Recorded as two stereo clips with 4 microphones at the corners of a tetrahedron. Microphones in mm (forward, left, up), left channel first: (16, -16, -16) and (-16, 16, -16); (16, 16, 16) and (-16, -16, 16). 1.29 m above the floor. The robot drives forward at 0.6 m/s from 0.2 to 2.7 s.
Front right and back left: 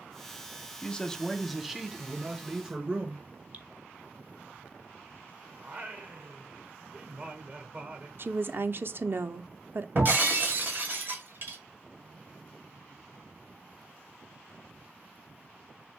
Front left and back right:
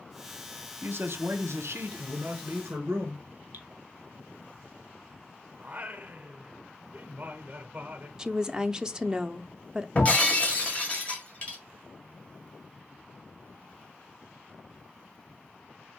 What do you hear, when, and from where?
0.8 s a man speaking: 105° right, 0.7 m; by 3.2 s 155° right, 1.4 m
3.5 s dripping: 170° right, 0.9 m
5.6 s singing: 175° left, 0.8 m
8.2 s a woman speaking: 155° left, 0.5 m
9.9 s breaking glass: 100° left, 2.0 m